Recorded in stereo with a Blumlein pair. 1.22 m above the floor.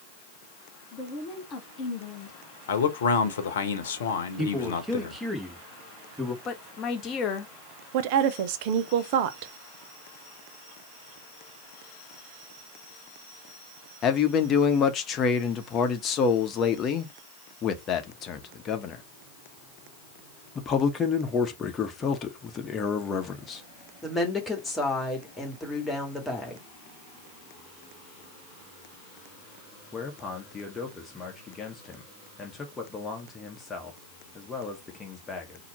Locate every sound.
0.9 s a woman speaking: 30° left, 1.7 m
2.7 s a man speaking: 60° left, 1.0 m
4.4 s a man speaking: 10° right, 1.6 m
6.5 s a woman speaking: 30° left, 1.2 m
7.9 s a woman speaking: 45° right, 0.7 m
14.0 s a man speaking: 30° left, 1.0 m
20.6 s a man speaking: 20° left, 1.1 m
24.0 s a woman speaking: 10° left, 1.9 m
29.9 s a man speaking: 20° left, 1.1 m